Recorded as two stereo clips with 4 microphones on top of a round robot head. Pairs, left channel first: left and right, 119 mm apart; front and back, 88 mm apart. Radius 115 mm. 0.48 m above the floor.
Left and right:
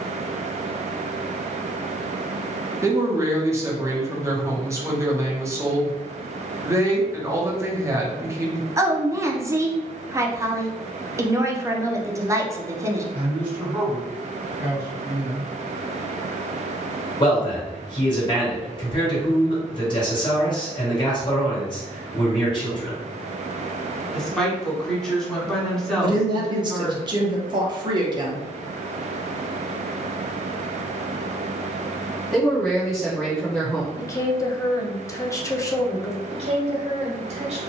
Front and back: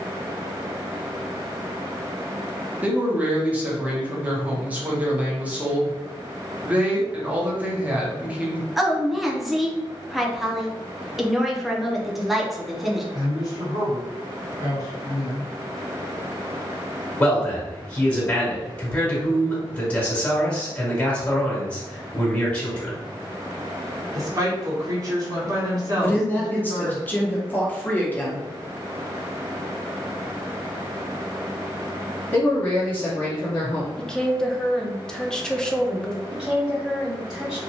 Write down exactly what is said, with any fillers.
They were rarely separated from their homes when their land was sold. They and all that they had became... Oh, Nancy, cried Polly, ignoring for a moment the delights of the finish. And Mister Herbert asked Anne. Well then, he is a bandit, compared to whom the Decisaurus and the Gasparones were mere children. The spiteful creatures went by themselves. But in that instant, Jim had fought free again. They were rarely separated from their home. He came to her and touched her shoulder. He came to her and touched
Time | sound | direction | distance
2.8 | a man speaking | 130° right | 0.9 m
8.8 | a woman speaking | 95° right | 0.7 m
13.1 | a man speaking | 25° right | 1.9 m
17.2 | a man speaking | 65° left | 1.9 m
24.1 | a woman speaking | 175° left | 1.6 m
26.0 | a woman speaking | 60° right | 0.9 m
32.3 | a man speaking | 5° left | 1.2 m
34.0 | a woman speaking | 70° left | 0.7 m
36.3 | a woman speaking | 100° right | 1.5 m